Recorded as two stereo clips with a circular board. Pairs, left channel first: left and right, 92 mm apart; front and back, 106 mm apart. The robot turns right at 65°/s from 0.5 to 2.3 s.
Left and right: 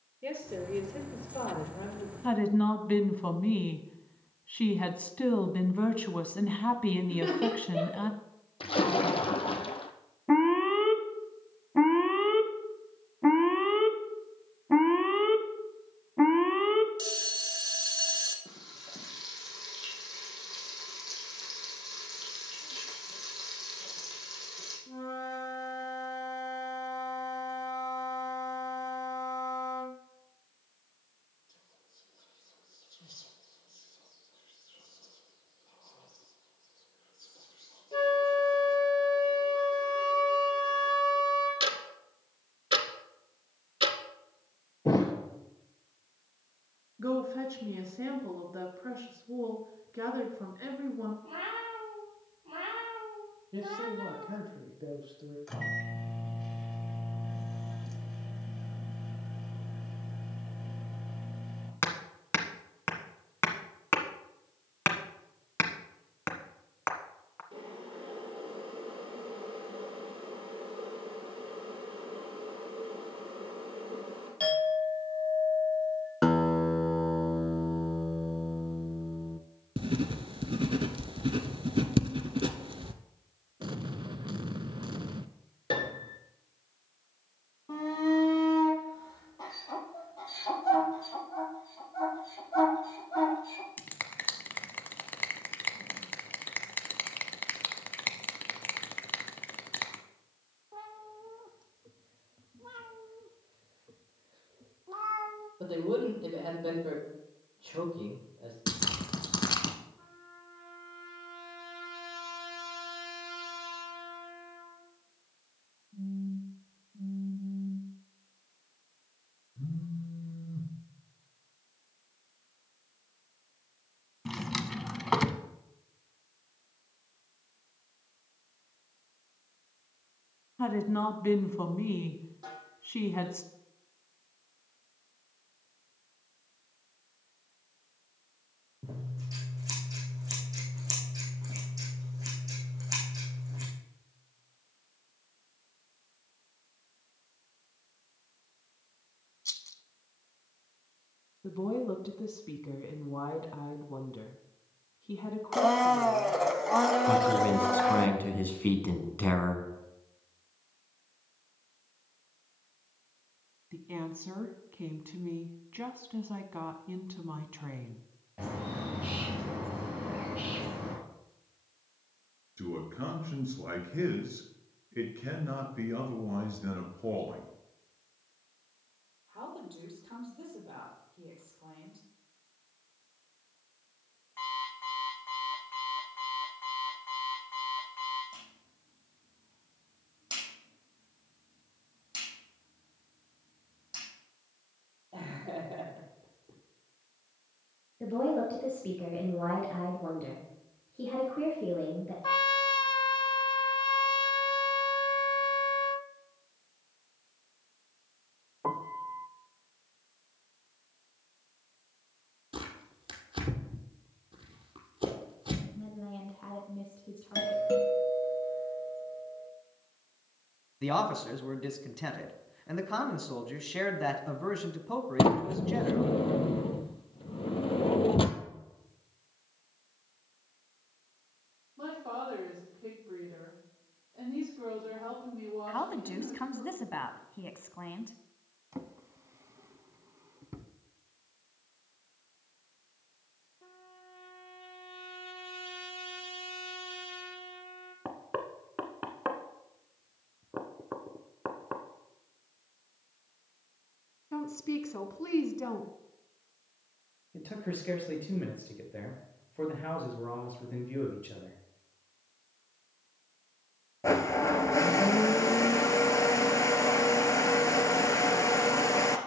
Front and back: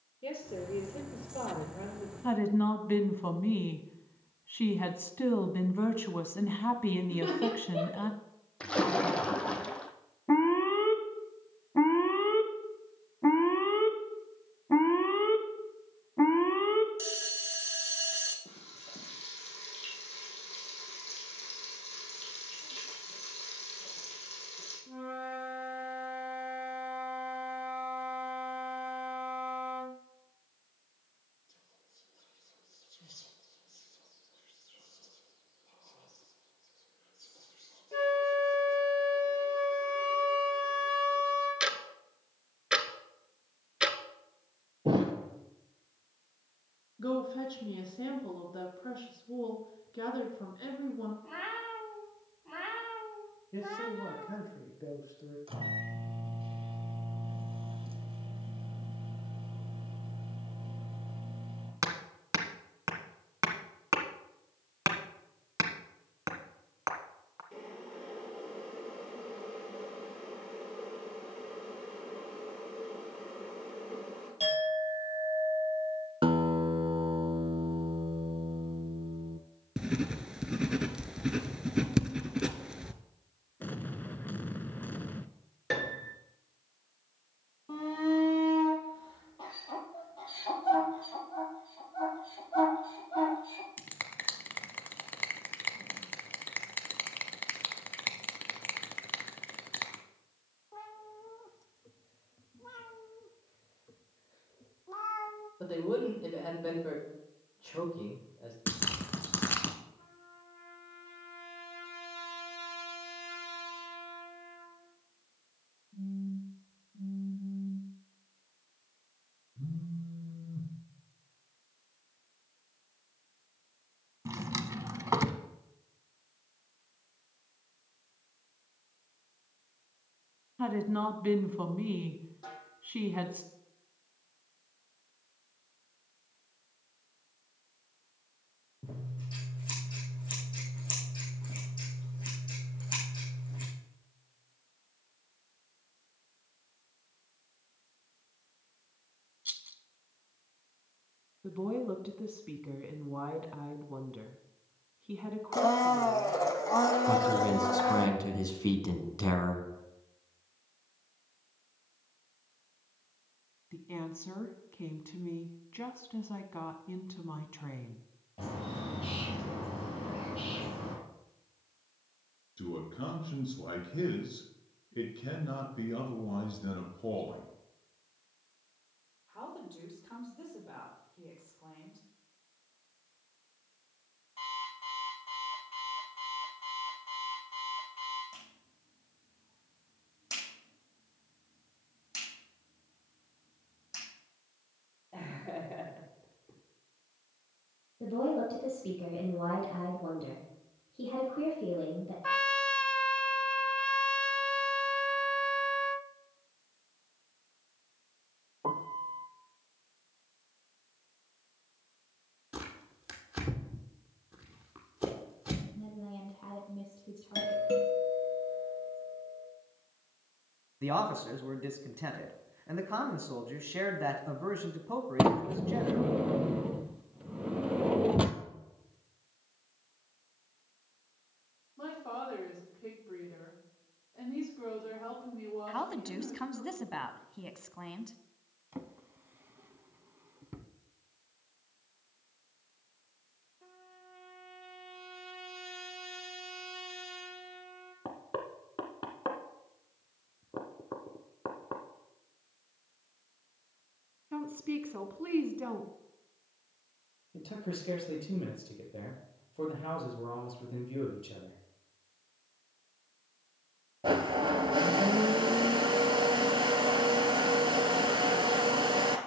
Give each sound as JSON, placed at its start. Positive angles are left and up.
{"t": 0.2, "sound": "a woman speaking", "azimuth_deg": -30, "distance_m": 3.0}
{"t": 2.2, "sound": "a woman speaking", "azimuth_deg": 35, "distance_m": 1.1}
{"t": 7.1, "sound": "laughter", "azimuth_deg": -5, "distance_m": 5.0}
{"t": 8.6, "sound": "a splash", "azimuth_deg": 80, "distance_m": 1.2}
{"t": 10.3, "sound": "an alarm", "azimuth_deg": -10, "distance_m": 1.3}
{"t": 17.0, "sound": "a bell", "azimuth_deg": -115, "distance_m": 1.5}
{"t": 18.4, "sound": "frying", "azimuth_deg": -5, "distance_m": 5.5}
{"t": 24.9, "sound": "a flute", "azimuth_deg": 110, "distance_m": 1.4}
{"t": 31.5, "sound": "whispering", "azimuth_deg": 50, "distance_m": 3.0}
{"t": 37.9, "sound": "a flute", "azimuth_deg": 60, "distance_m": 3.5}
{"t": 41.6, "sound": "ticking", "azimuth_deg": -100, "distance_m": 1.0}
{"t": 44.9, "sound": "a thud", "azimuth_deg": 140, "distance_m": 2.0}
{"t": 47.0, "sound": "a woman speaking", "azimuth_deg": -35, "distance_m": 3.0}
{"t": 51.2, "sound": "a cat meowing", "azimuth_deg": -80, "distance_m": 6.0}
{"t": 53.5, "sound": "a man speaking", "azimuth_deg": -55, "distance_m": 4.0}
{"t": 55.5, "sound": "a microwave", "azimuth_deg": 175, "distance_m": 2.0}
{"t": 61.8, "sound": "hammering", "azimuth_deg": 140, "distance_m": 1.5}
{"t": 67.5, "sound": "boiling", "azimuth_deg": -80, "distance_m": 4.5}
{"t": 74.4, "sound": "a clink", "azimuth_deg": 15, "distance_m": 4.0}
{"t": 76.2, "sound": "a guitar", "azimuth_deg": 180, "distance_m": 0.9}
{"t": 79.8, "sound": "writing", "azimuth_deg": -95, "distance_m": 0.9}
{"t": 83.6, "sound": "an explosion", "azimuth_deg": -70, "distance_m": 0.6}
{"t": 85.7, "sound": "a piano", "azimuth_deg": 90, "distance_m": 2.0}
{"t": 87.7, "sound": "a shout", "azimuth_deg": 40, "distance_m": 5.0}
{"t": 93.8, "sound": "a finger snap", "azimuth_deg": 50, "distance_m": 0.9}
{"t": 100.7, "sound": "a cat meowing", "azimuth_deg": -55, "distance_m": 1.7}
{"t": 105.6, "sound": "a man speaking", "azimuth_deg": -75, "distance_m": 6.0}
{"t": 108.7, "sound": "dripping", "azimuth_deg": 65, "distance_m": 1.1}
{"t": 110.0, "sound": "a trumpet", "azimuth_deg": -5, "distance_m": 6.0}
{"t": 115.9, "sound": "a phone buzzing", "azimuth_deg": -30, "distance_m": 8.0}
{"t": 119.6, "sound": "a phone buzzing", "azimuth_deg": 140, "distance_m": 2.5}
{"t": 124.2, "sound": "a drawer", "azimuth_deg": 175, "distance_m": 0.7}
{"t": 130.6, "sound": "a woman speaking", "azimuth_deg": 120, "distance_m": 1.3}
{"t": 132.4, "sound": "a snare drum", "azimuth_deg": -45, "distance_m": 8.0}
{"t": 138.8, "sound": "scissors", "azimuth_deg": -40, "distance_m": 6.5}
{"t": 149.4, "sound": "a rattle", "azimuth_deg": 120, "distance_m": 0.6}
{"t": 151.4, "sound": "a woman speaking", "azimuth_deg": 105, "distance_m": 1.3}
{"t": 155.5, "sound": "a blender", "azimuth_deg": -5, "distance_m": 1.4}
{"t": 157.1, "sound": "a man speaking", "azimuth_deg": 30, "distance_m": 2.0}
{"t": 163.7, "sound": "a woman speaking", "azimuth_deg": -45, "distance_m": 1.4}
{"t": 168.4, "sound": "a bird", "azimuth_deg": -20, "distance_m": 5.0}
{"t": 172.6, "sound": "a man speaking", "azimuth_deg": -30, "distance_m": 3.0}
{"t": 179.3, "sound": "a woman speaking", "azimuth_deg": -75, "distance_m": 6.0}
{"t": 184.4, "sound": "an alarm clock", "azimuth_deg": 20, "distance_m": 5.0}
{"t": 188.3, "sound": "a clap", "azimuth_deg": -55, "distance_m": 8.0}
{"t": 195.1, "sound": "laughter", "azimuth_deg": -75, "distance_m": 5.5}
{"t": 198.0, "sound": "a woman speaking", "azimuth_deg": 20, "distance_m": 4.0}
{"t": 202.2, "sound": "a trumpet", "azimuth_deg": 80, "distance_m": 0.5}
{"t": 208.6, "sound": "a piano", "azimuth_deg": -150, "distance_m": 0.8}
{"t": 212.5, "sound": "tearing paper", "azimuth_deg": -100, "distance_m": 2.5}
{"t": 215.8, "sound": "a woman speaking", "azimuth_deg": 20, "distance_m": 2.5}
{"t": 217.3, "sound": "a doorbell", "azimuth_deg": 45, "distance_m": 3.5}
{"t": 220.8, "sound": "a man speaking", "azimuth_deg": 170, "distance_m": 1.3}
{"t": 225.2, "sound": "a sliding door", "azimuth_deg": 100, "distance_m": 1.0}
{"t": 231.8, "sound": "a woman speaking", "azimuth_deg": -50, "distance_m": 7.5}
{"t": 235.7, "sound": "a woman speaking", "azimuth_deg": 75, "distance_m": 1.0}
{"t": 238.7, "sound": "a drawer", "azimuth_deg": -125, "distance_m": 0.8}
{"t": 243.6, "sound": "a trumpet", "azimuth_deg": 85, "distance_m": 2.5}
{"t": 248.1, "sound": "knocking", "azimuth_deg": -25, "distance_m": 1.3}
{"t": 254.3, "sound": "a woman speaking", "azimuth_deg": 120, "distance_m": 1.5}
{"t": 257.3, "sound": "a man speaking", "azimuth_deg": 20, "distance_m": 4.0}
{"t": 264.0, "sound": "a blender", "azimuth_deg": 145, "distance_m": 1.1}